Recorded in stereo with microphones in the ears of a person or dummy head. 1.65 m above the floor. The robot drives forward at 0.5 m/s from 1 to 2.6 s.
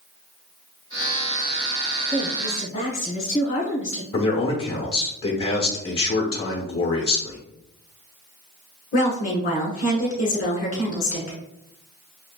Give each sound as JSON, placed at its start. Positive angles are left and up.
{"t": 2.1, "sound": "a woman speaking", "side_deg": 40, "distance_m": 1.7}
{"t": 4.1, "sound": "a man speaking", "side_deg": 30, "distance_m": 1.0}
{"t": 8.9, "sound": "a woman speaking", "side_deg": 45, "distance_m": 1.6}